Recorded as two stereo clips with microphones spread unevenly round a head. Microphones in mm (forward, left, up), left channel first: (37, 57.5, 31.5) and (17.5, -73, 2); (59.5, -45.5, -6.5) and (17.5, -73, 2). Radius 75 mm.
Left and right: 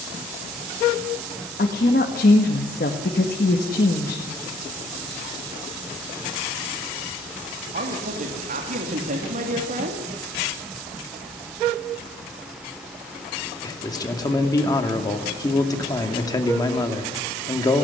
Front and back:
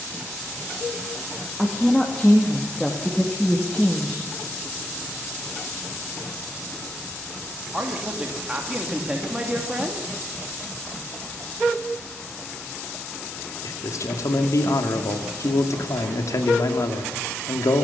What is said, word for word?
I cannot change myself because he is changed. Are you supposed to be happy and contented, my dear friend? If this gentleman be honorable, he will decline attending my mother, and go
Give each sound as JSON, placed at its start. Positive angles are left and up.
{"t": 1.6, "sound": "a woman speaking", "azimuth_deg": 120, "distance_m": 2.0}
{"t": 7.7, "sound": "a man speaking", "azimuth_deg": -75, "distance_m": 2.5}
{"t": 13.6, "sound": "a man speaking", "azimuth_deg": 15, "distance_m": 2.5}